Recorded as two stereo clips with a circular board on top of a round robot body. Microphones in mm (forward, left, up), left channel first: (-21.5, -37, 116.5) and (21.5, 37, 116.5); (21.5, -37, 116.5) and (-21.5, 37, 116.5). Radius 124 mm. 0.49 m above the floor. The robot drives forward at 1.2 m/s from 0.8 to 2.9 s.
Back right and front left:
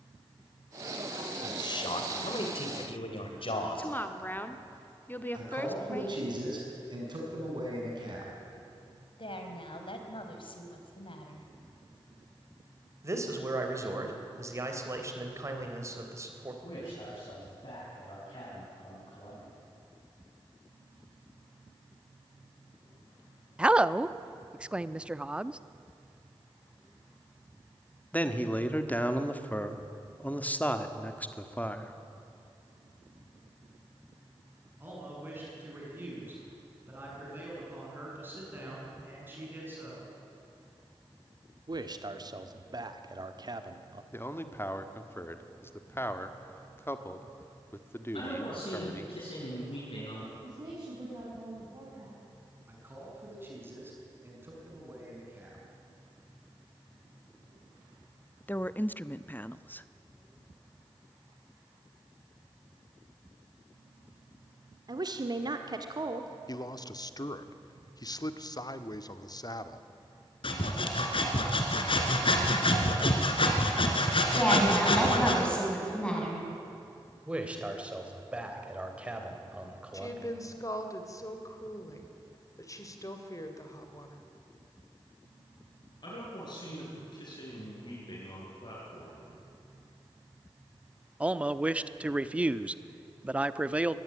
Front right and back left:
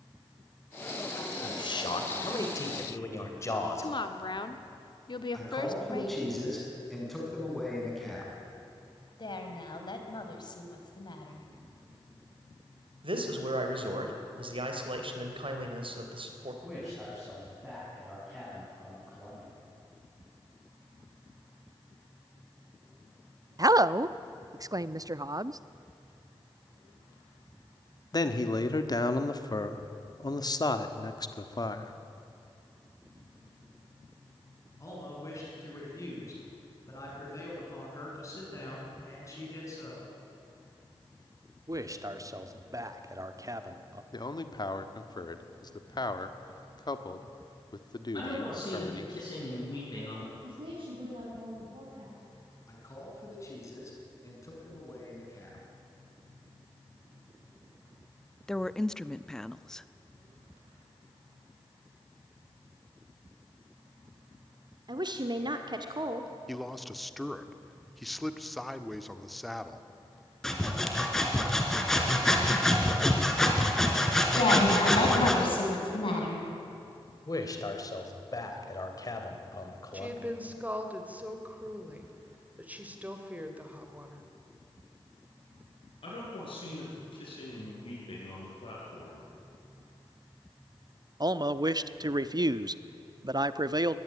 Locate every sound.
1.4 s a man speaking: 80° right, 2.5 m; by 3.9 s 120° right, 3 m
3.8 s a woman speaking: 55° right, 1.8 m
5.3 s a man speaking: 25° left, 6.5 m
9.2 s a woman speaking: 95° right, 3.5 m
13.0 s a man speaking: 115° left, 3.5 m
16.6 s a man speaking: 155° right, 6 m
23.6 s a woman speaking: 135° left, 0.8 m
28.1 s a man speaking: 50° right, 1.7 m
34.8 s a man speaking: 5° right, 8 m
41.7 s a man speaking: 80° left, 1.9 m
44.1 s a man speaking: 65° right, 1.7 m
48.1 s a man speaking: 100° right, 9 m
50.4 s a woman speaking: 110° left, 5.5 m
52.7 s a man speaking: 5° right, 6 m
58.5 s a woman speaking: 135° right, 0.8 m
64.9 s a woman speaking: 95° left, 1.7 m
66.5 s a man speaking: 150° right, 1.4 m
70.4 s sawing: 145° right, 2.5 m
74.3 s a woman speaking: 40° right, 6 m
77.3 s a man speaking: 15° right, 3 m
79.9 s a woman speaking: 170° right, 2.5 m
86.0 s a man speaking: 80° right, 9.5 m
91.2 s a man speaking: 130° left, 0.9 m